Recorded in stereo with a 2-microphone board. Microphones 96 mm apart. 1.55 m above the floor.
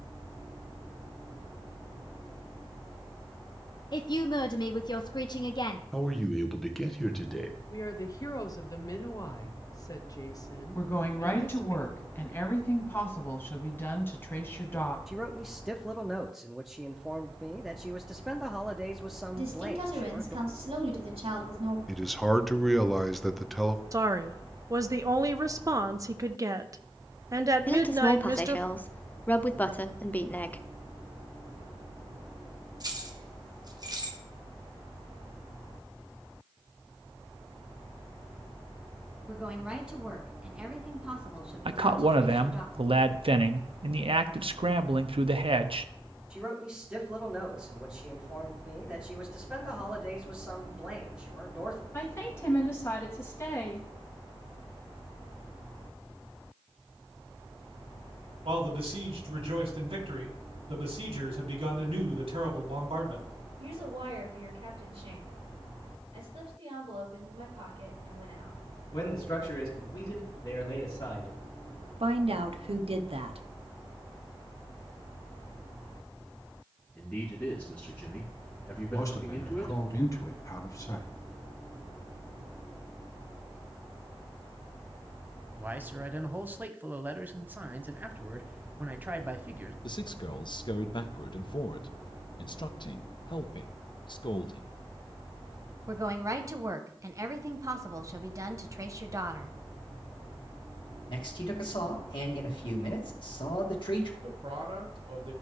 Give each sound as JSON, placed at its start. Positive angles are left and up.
{"t": 3.9, "sound": "a woman speaking", "side_deg": 50, "distance_m": 0.6}
{"t": 5.9, "sound": "a man speaking", "side_deg": 5, "distance_m": 1.3}
{"t": 7.7, "sound": "a woman speaking", "side_deg": 40, "distance_m": 1.0}
{"t": 10.8, "sound": "a woman speaking", "side_deg": 25, "distance_m": 0.9}
{"t": 15.1, "sound": "a man speaking", "side_deg": 0, "distance_m": 0.6}
{"t": 19.4, "sound": "a woman speaking", "side_deg": -85, "distance_m": 2.5}
{"t": 21.9, "sound": "a man speaking", "side_deg": 0, "distance_m": 0.7}
{"t": 23.9, "sound": "a woman speaking", "side_deg": -35, "distance_m": 0.7}
{"t": 27.7, "sound": "a woman speaking", "side_deg": 20, "distance_m": 0.6}
{"t": 32.8, "sound": "keys jangling", "side_deg": -45, "distance_m": 0.9}
{"t": 39.3, "sound": "a woman speaking", "side_deg": -10, "distance_m": 2.5}
{"t": 41.6, "sound": "a man speaking", "side_deg": -70, "distance_m": 0.7}
{"t": 46.3, "sound": "a man speaking", "side_deg": -10, "distance_m": 4.0}
{"t": 51.9, "sound": "a woman speaking", "side_deg": 25, "distance_m": 3.0}
{"t": 58.5, "sound": "a man speaking", "side_deg": -80, "distance_m": 3.0}
{"t": 63.6, "sound": "a woman speaking", "side_deg": -85, "distance_m": 4.5}
{"t": 68.9, "sound": "a man speaking", "side_deg": 35, "distance_m": 3.0}
{"t": 72.0, "sound": "a woman speaking", "side_deg": -80, "distance_m": 0.9}
{"t": 77.0, "sound": "a man speaking", "side_deg": 20, "distance_m": 3.0}
{"t": 78.9, "sound": "a man speaking", "side_deg": 35, "distance_m": 1.5}
{"t": 85.6, "sound": "a man speaking", "side_deg": -20, "distance_m": 0.8}
{"t": 89.8, "sound": "a man speaking", "side_deg": 55, "distance_m": 0.7}
{"t": 95.9, "sound": "a woman speaking", "side_deg": -35, "distance_m": 0.9}
{"t": 101.1, "sound": "a man speaking", "side_deg": 55, "distance_m": 2.0}
{"t": 104.2, "sound": "a man speaking", "side_deg": -85, "distance_m": 1.7}